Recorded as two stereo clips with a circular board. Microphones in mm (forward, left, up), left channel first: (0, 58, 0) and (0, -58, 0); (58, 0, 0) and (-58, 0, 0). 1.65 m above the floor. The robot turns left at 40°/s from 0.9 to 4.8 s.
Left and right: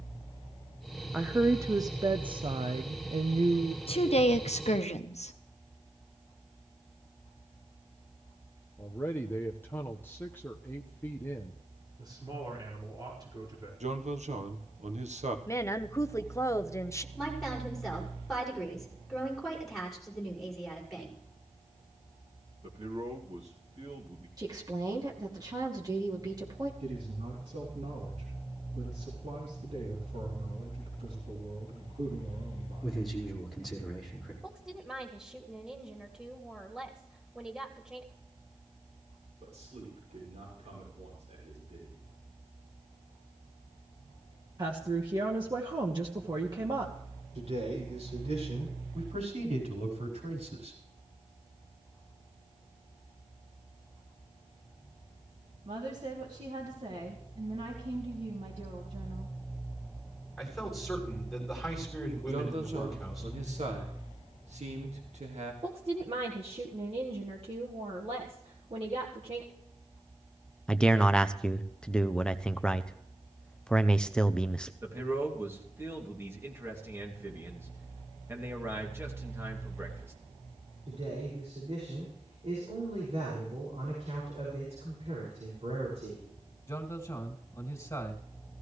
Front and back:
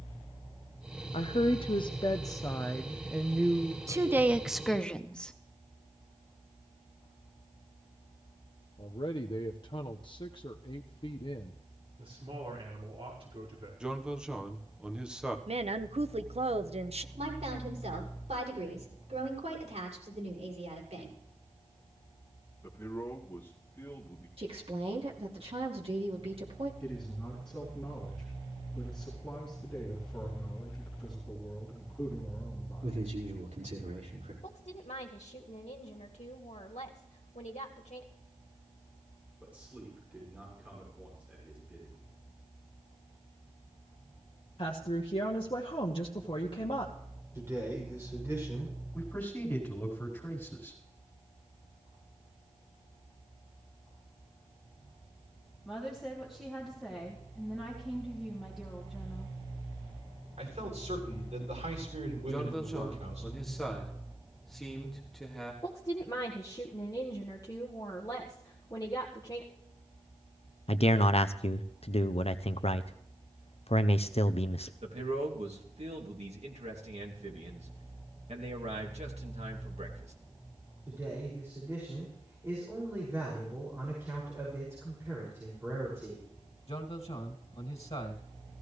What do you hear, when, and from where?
1.1 s a woman speaking: 10° right, 0.7 m; by 3.8 s 115° right, 0.7 m
3.9 s a woman speaking: 120° left, 0.9 m; by 5.3 s 80° left, 0.9 m
8.8 s a man speaking: 25° left, 0.7 m
12.0 s a man speaking: 145° right, 5 m
13.8 s a man speaking: 100° right, 1.2 m
15.5 s a woman speaking: 155° left, 0.9 m
17.1 s a woman speaking: 175° left, 6 m
22.6 s a man speaking: 70° right, 2 m
24.4 s a woman speaking: 145° right, 3 m
26.8 s a man speaking: 85° right, 3.5 m
32.8 s a man speaking: straight behind, 4.5 m
34.4 s a woman speaking: 5° right, 1.8 m
39.4 s a man speaking: 100° right, 6.5 m
44.6 s a woman speaking: 40° right, 1.4 m
47.4 s a man speaking: 110° right, 7 m
48.9 s a man speaking: 75° right, 4.5 m
55.6 s a woman speaking: 90° right, 3 m
60.4 s a man speaking: straight behind, 7.5 m
62.3 s a man speaking: 90° right, 2 m
65.6 s a woman speaking: 60° right, 1.5 m
70.7 s a man speaking: 10° left, 0.6 m
74.8 s a man speaking: 160° right, 2.5 m
80.9 s a man speaking: 110° right, 6 m
86.7 s a man speaking: 30° left, 2 m